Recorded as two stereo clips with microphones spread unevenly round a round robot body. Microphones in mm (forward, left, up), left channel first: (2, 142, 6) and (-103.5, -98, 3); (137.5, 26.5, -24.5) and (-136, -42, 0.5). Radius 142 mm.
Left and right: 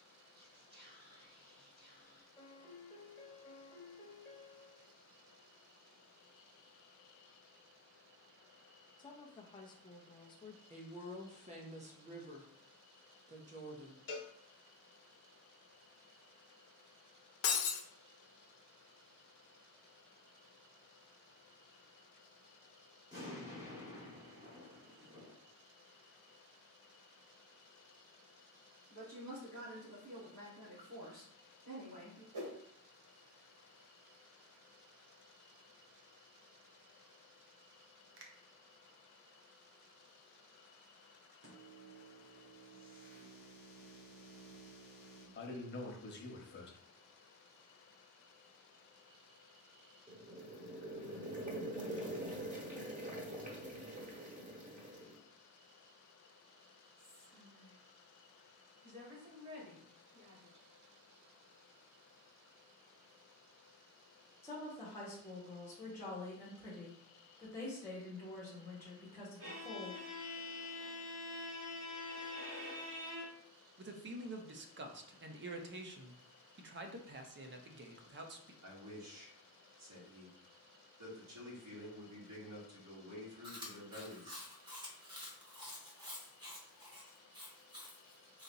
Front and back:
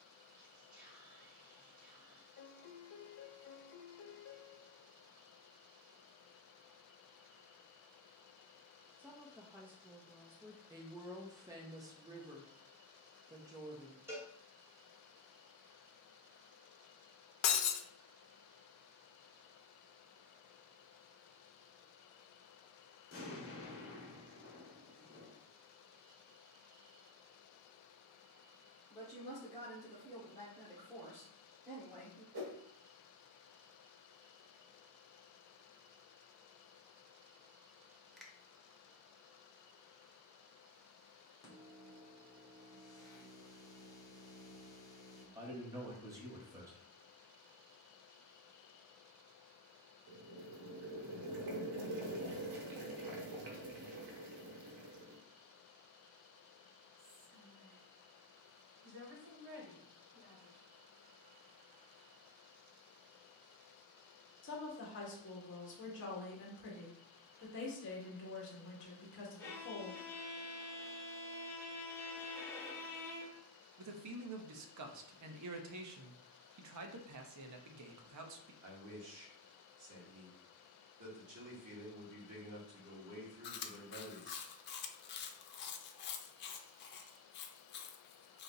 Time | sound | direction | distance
0.3 | whispering | 160° right | 2 m
2.4 | a piano | 15° right | 0.8 m
9.0 | a woman speaking | 110° left | 0.7 m
10.7 | a woman speaking | 90° right | 0.7 m
14.1 | a cowbell | 110° left | 0.9 m
17.4 | breaking glass | 30° left | 0.6 m
23.1 | an explosion | 35° right | 1.9 m
28.9 | a woman speaking | 65° right | 1.7 m
32.3 | a whoosh | 125° right | 1.9 m
38.2 | a finger snap | 75° right | 0.6 m
41.4 | a microwave | 65° right | 1.6 m
45.4 | a man speaking | 115° left | 1.2 m
50.1 | boiling | 175° right | 1.2 m
57.0 | whispering | 150° right | 2 m
58.8 | a woman speaking | 155° right | 2 m
64.4 | a woman speaking | 15° right | 1.4 m
69.4 | a violin | 70° right | 1.7 m
73.8 | a man speaking | 150° right | 0.7 m
78.6 | a man speaking | 125° right | 2.5 m
83.4 | chewing | 40° right | 0.6 m